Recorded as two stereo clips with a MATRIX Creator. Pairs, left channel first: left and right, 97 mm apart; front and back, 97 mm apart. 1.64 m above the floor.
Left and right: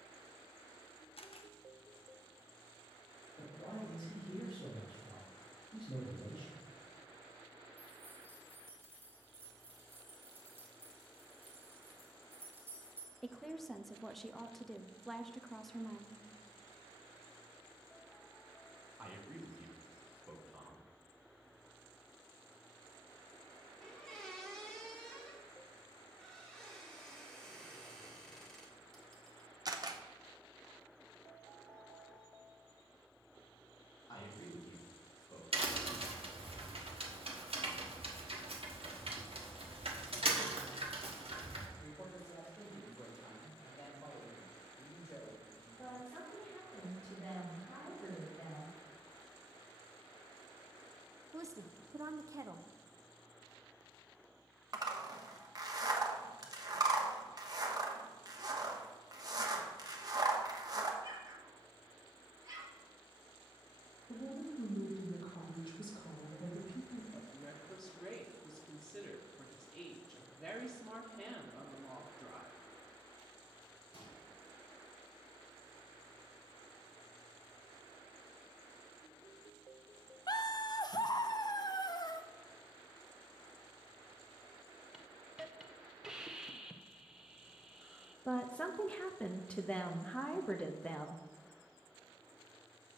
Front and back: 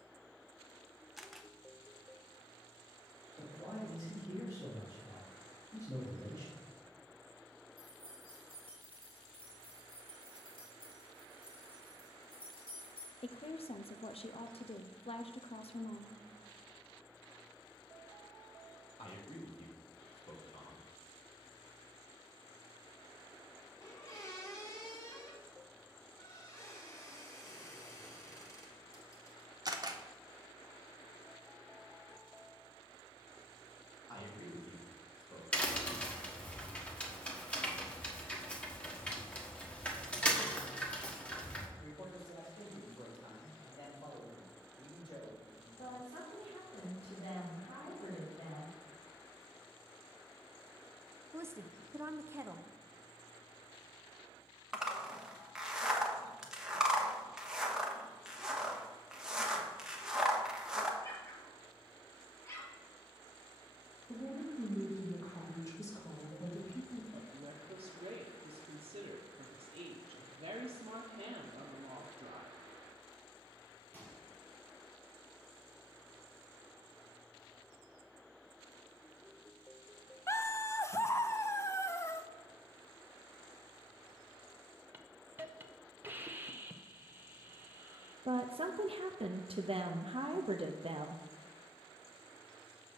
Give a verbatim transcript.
But why is he here so much, Father? He's no relation. A clear sense of what she ought to do flashed across her mind. I agree with you, spoke Tom. I agree with you, spoke Tom. Reporters that I think you for a time, and followed him. Even Joe. Well, something happened to them hybrid then. Felicity, put on the kettle. The woman who lived in the cottage was called by the people. Reckless Rafe was considered, for his age, a very smart hand on the loft drive. But something happened to them, hybrided them.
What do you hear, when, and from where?
1.2 s a camera shutter: 90° left, 0.6 m
3.4 s a man speaking: 55° left, 3.5 m
7.8 s keys jangling: 25° right, 2.5 m
13.2 s a woman speaking: straight ahead, 0.6 m
19.0 s a man speaking: 15° right, 1.3 m
23.8 s a squeak: 15° left, 1.4 m
29.6 s a camera shutter: 135° right, 0.6 m
34.1 s a man speaking: 45° left, 2.5 m
35.5 s a crack: 75° right, 1.2 m
41.8 s a man speaking: 30° left, 3.5 m
45.8 s a woman speaking: 10° left, 2.5 m
51.3 s a woman speaking: 130° right, 0.5 m
54.7 s a zipper: 100° right, 1.0 m
61.0 s an explosion: 55° right, 1.3 m
64.1 s a woman speaking: 60° left, 2 m
67.1 s a woman speaking: straight behind, 0.8 m
73.9 s a microwave: 70° left, 3 m
80.3 s laughter: 55° left, 0.5 m
84.9 s a hiss: 165° right, 0.6 m
88.2 s a woman speaking: 165° left, 0.5 m